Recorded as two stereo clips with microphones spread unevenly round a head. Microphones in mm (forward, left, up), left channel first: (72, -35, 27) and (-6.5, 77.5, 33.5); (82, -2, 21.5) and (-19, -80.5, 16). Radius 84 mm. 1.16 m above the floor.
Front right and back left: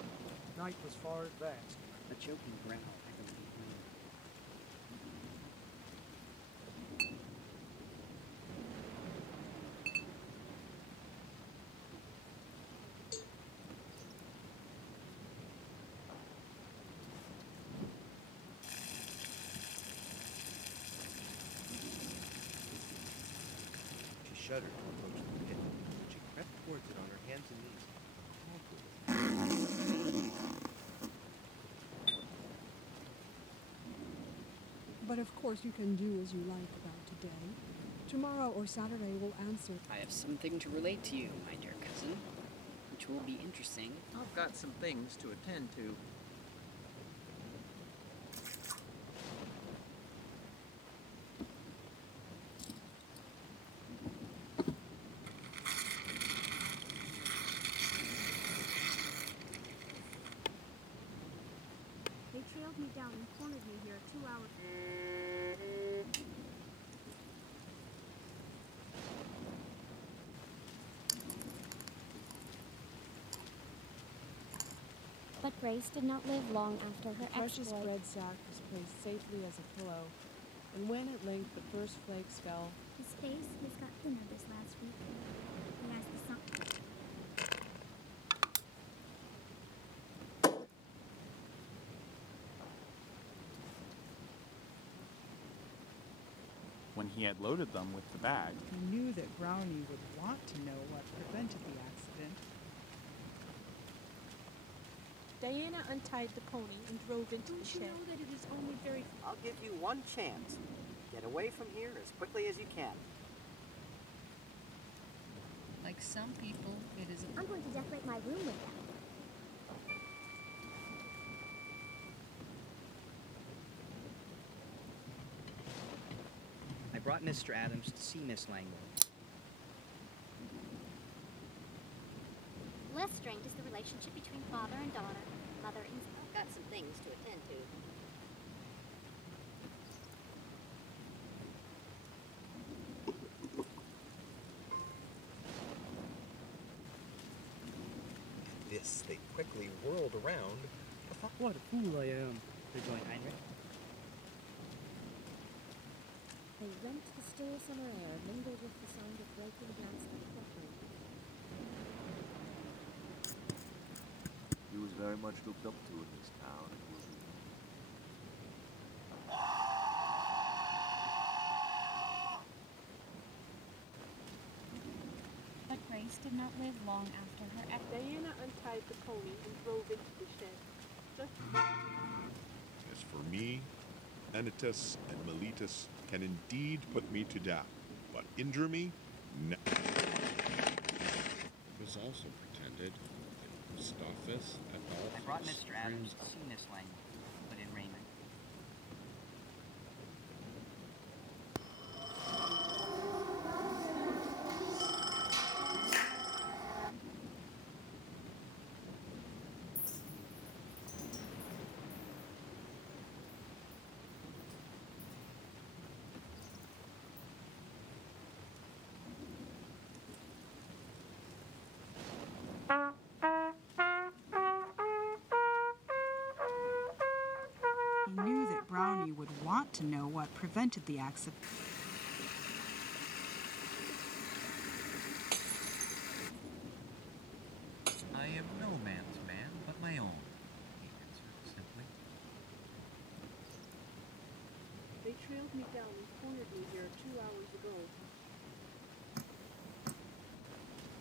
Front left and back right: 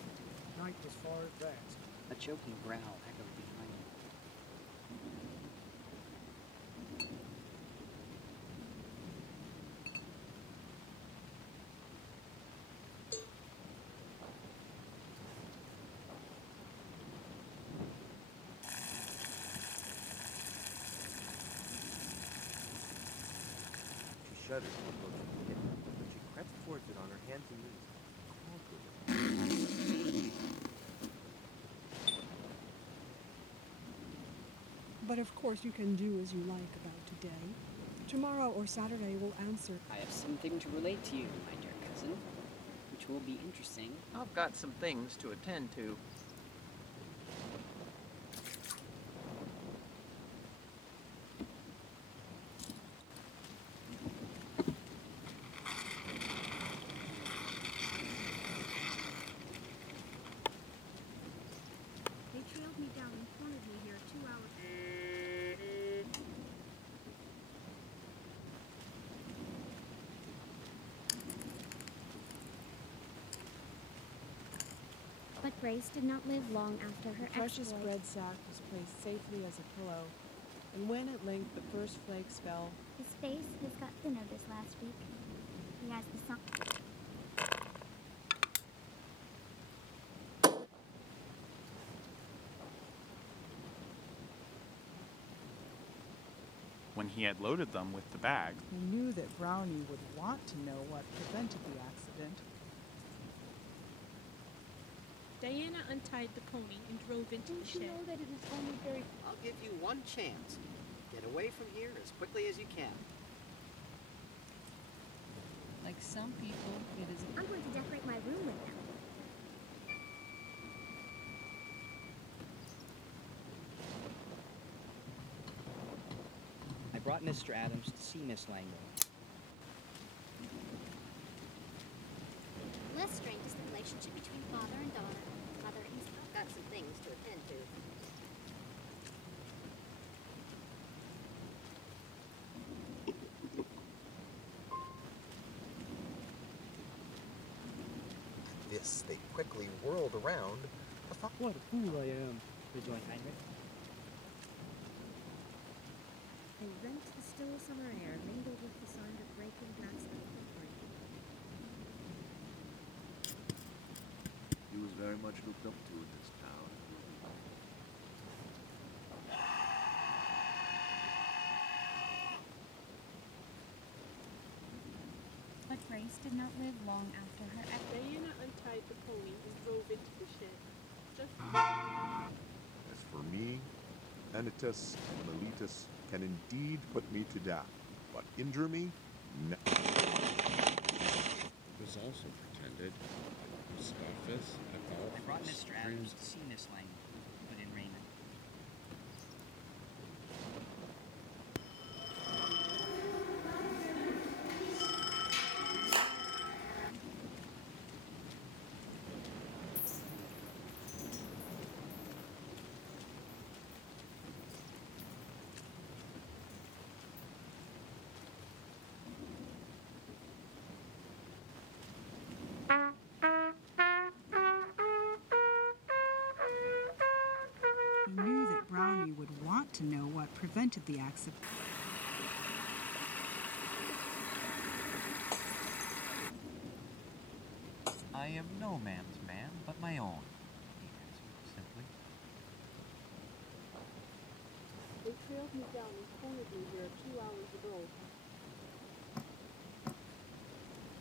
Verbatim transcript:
Night was far advanced. A choking growl echoed behind him. She shuddered to approach the kitten, but she crept towards it on her hands and knees. But of course you can do as you like about today. Tomorrow or Saturday will answer. I have something to relate to you, my dear cousin, which will be interesting. I've got some things to attend to. They trailed me down and cornered me here two hours ago. But Grace did not live long after her exploit. The precious bread sack was placed safely as a pillow, and when at length the first flakes fell... His face has got thinner this last week. He has the sun... When he had loaded them with the bag, he knew that Brownie would want to know what prevented the accident. Diana untied the pony and drove into the shed. Don't you know that it is only very... I'll give you one chance. Get away from here as quickly as you can. Like some people, it is... I'm going to decorate my room with them. I brought Mister Adams to see Miss Langdon. Less strained is the relationship between father and daughter. Mother and son. I've got some things to attend to. This they quickly whirled around. What a fool I am, rejoined Heinrich. They rent the still summer air, mingled with the sound of breaking glass and fluttering. He was very much looked up to in this town. But Grace did not live long after her ex- Diana untied the pony and drove into the shed. Just As for me, Anytus and Meletus can indeed put me to death, but injure me? No. It was also pretended Gustavus Adolphus. I brought Mister Adams to see Miss Langdon, but in raiment. Brownie would want to know what prevented the accident. I am no man's man, but my own, he answered simply. They trailed me down and cornered me here two hours ago.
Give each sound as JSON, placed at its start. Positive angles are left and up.
{"t": 0.6, "sound": "a man speaking", "azimuth_deg": 40}
{"t": 2.1, "sound": "a man speaking", "azimuth_deg": -45}
{"t": 7.0, "sound": "a clink", "azimuth_deg": 105}
{"t": 13.1, "sound": "a cowbell", "azimuth_deg": -35}
{"t": 18.6, "sound": "boiling", "azimuth_deg": -30}
{"t": 24.2, "sound": "a man speaking", "azimuth_deg": 150}
{"t": 29.1, "sound": "a zipper", "azimuth_deg": 55}
{"t": 32.1, "sound": "a chime", "azimuth_deg": 30}
{"t": 35.0, "sound": "a woman speaking", "azimuth_deg": -110}
{"t": 39.9, "sound": "a man speaking", "azimuth_deg": 95}
{"t": 44.1, "sound": "a woman speaking", "azimuth_deg": -60}
{"t": 48.3, "sound": "a splash", "azimuth_deg": 55}
{"t": 51.4, "sound": "a drawer", "azimuth_deg": 0}
{"t": 55.3, "sound": "tearing paper", "azimuth_deg": 125}
{"t": 60.5, "sound": "chopping", "azimuth_deg": -35}
{"t": 62.3, "sound": "a woman speaking", "azimuth_deg": 55}
{"t": 64.6, "sound": "a violin", "azimuth_deg": 60}
{"t": 66.1, "sound": "a snare drum", "azimuth_deg": 110}
{"t": 71.1, "sound": "chewing", "azimuth_deg": 60}
{"t": 75.4, "sound": "a woman speaking", "azimuth_deg": 70}
{"t": 77.2, "sound": "a woman speaking", "azimuth_deg": -5}
{"t": 83.0, "sound": "a woman speaking", "azimuth_deg": -60}
{"t": 86.5, "sound": "a crack", "azimuth_deg": -40}
{"t": 88.3, "sound": "crushing", "azimuth_deg": 60}
{"t": 90.4, "sound": "a thud", "azimuth_deg": -110}
{"t": 97.0, "sound": "a man speaking", "azimuth_deg": -65}
{"t": 98.7, "sound": "a woman speaking", "azimuth_deg": -20}
{"t": 105.4, "sound": "a woman speaking", "azimuth_deg": 55}
{"t": 107.5, "sound": "a woman speaking", "azimuth_deg": 135}
{"t": 109.2, "sound": "a man speaking", "azimuth_deg": 50}
{"t": 115.8, "sound": "a woman speaking", "azimuth_deg": 95}
{"t": 117.4, "sound": "a woman speaking", "azimuth_deg": -165}
{"t": 119.9, "sound": "a flute", "azimuth_deg": 45}
{"t": 125.1, "sound": "cutlery clinking", "azimuth_deg": -15}
{"t": 126.9, "sound": "a man speaking", "azimuth_deg": 165}
{"t": 129.0, "sound": "scissors", "azimuth_deg": 135}
{"t": 132.9, "sound": "a woman speaking", "azimuth_deg": 25}
{"t": 136.2, "sound": "a woman speaking", "azimuth_deg": 85}
{"t": 143.1, "sound": "a rattle", "azimuth_deg": 15}
{"t": 144.7, "sound": "a piano", "azimuth_deg": 140}
{"t": 148.4, "sound": "a man speaking", "azimuth_deg": -20}
{"t": 151.4, "sound": "a man speaking", "azimuth_deg": 95}
{"t": 156.6, "sound": "a woman speaking", "azimuth_deg": 70}
{"t": 163.2, "sound": "tape being pulled", "azimuth_deg": 15}
{"t": 164.7, "sound": "a man speaking", "azimuth_deg": 60}
{"t": 169.3, "sound": "a scream", "azimuth_deg": 65}
{"t": 175.7, "sound": "a woman speaking", "azimuth_deg": 85}
{"t": 177.9, "sound": "a woman speaking", "azimuth_deg": 50}
{"t": 181.4, "sound": "a car horn", "azimuth_deg": -55}
{"t": 182.8, "sound": "a man speaking", "azimuth_deg": 150}
{"t": 189.7, "sound": "crumpling", "azimuth_deg": -105}
{"t": 191.7, "sound": "a man speaking", "azimuth_deg": 90}
{"t": 195.1, "sound": "a man speaking", "azimuth_deg": 25}
{"t": 201.6, "sound": "a phone ringing", "azimuth_deg": 60}
{"t": 205.9, "sound": "a clap", "azimuth_deg": -90}
{"t": 209.8, "sound": "a clink", "azimuth_deg": 5}
{"t": 216.3, "sound": "a splash", "azimuth_deg": 110}
{"t": 222.7, "sound": "a trumpet", "azimuth_deg": -160}
{"t": 228.1, "sound": "a woman speaking", "azimuth_deg": 30}
{"t": 231.4, "sound": "a running tap", "azimuth_deg": -40}
{"t": 235.3, "sound": "breaking glass", "azimuth_deg": 115}
{"t": 238.1, "sound": "a man speaking", "azimuth_deg": 130}
{"t": 245.0, "sound": "a woman speaking", "azimuth_deg": 105}
{"t": 249.2, "sound": "dripping", "azimuth_deg": 120}